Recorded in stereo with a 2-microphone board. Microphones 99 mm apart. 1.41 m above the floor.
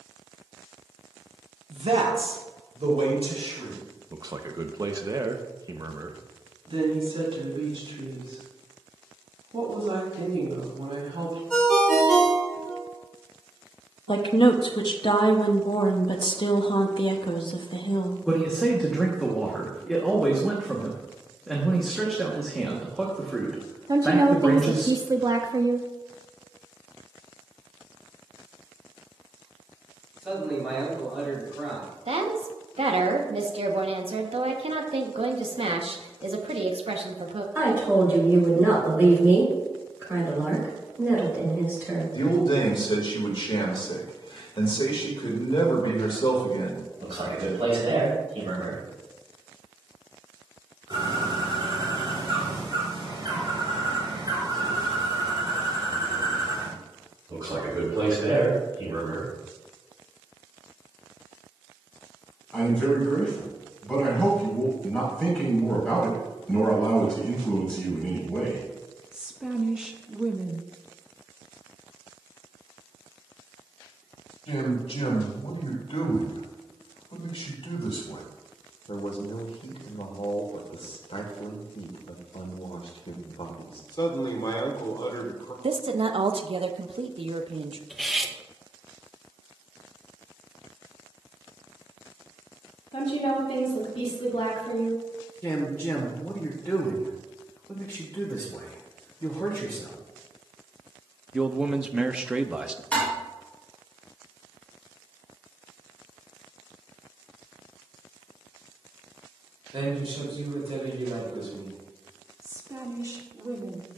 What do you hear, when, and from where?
1.7 s a man speaking: 80° right, 1.3 m; by 3.8 s 85° right, 4 m
4.1 s a man speaking: 40° right (ahead or behind), 0.8 m
6.7 s a woman speaking: 65° right (ahead or behind), 3.5 m
11.5 s a ringtone: 5° left (ahead or behind), 3 m
14.1 s a woman speaking: 55° left (ahead or behind), 0.7 m
18.3 s a man speaking: centre (ahead or behind), 1.1 m
23.9 s a woman speaking: 40° right (ahead or behind), 0.6 m
30.2 s a man speaking: 10° right (ahead or behind), 4 m
32.1 s a woman speaking: 75° right (ahead or behind), 1.0 m
37.5 s a woman speaking: 15° right (ahead or behind), 4 m
42.1 s a man speaking: 55° left (ahead or behind), 2 m
47.0 s a man speaking: 70° right (ahead or behind), 4 m
50.9 s a bird: 50° right (ahead or behind), 4 m
57.3 s a man speaking: 40° right (ahead or behind), 4 m
62.5 s a man speaking: 5° left (ahead or behind), 4.5 m
69.1 s a woman speaking: 5° right (ahead or behind), 0.6 m
74.5 s a man speaking: 80° left, 1.9 m
78.9 s a man speaking: 75° left (ahead or behind), 1.4 m
83.9 s a man speaking: 45° left (ahead or behind), 1.2 m
85.6 s a woman speaking: 70° right (ahead or behind), 0.5 m
87.9 s cutlery clinking: centre (ahead or behind), 0.6 m
92.9 s a woman speaking: 70° left (ahead or behind), 2 m
95.4 s a man speaking: 20° left (ahead or behind), 1.4 m
101.3 s a man speaking: 15° right (ahead or behind), 0.6 m
102.9 s dishes clattering: 15° left (ahead or behind), 3 m
109.7 s a man speaking: 70° right (ahead or behind), 3 m
112.4 s a woman speaking: 35° right (ahead or behind), 1.2 m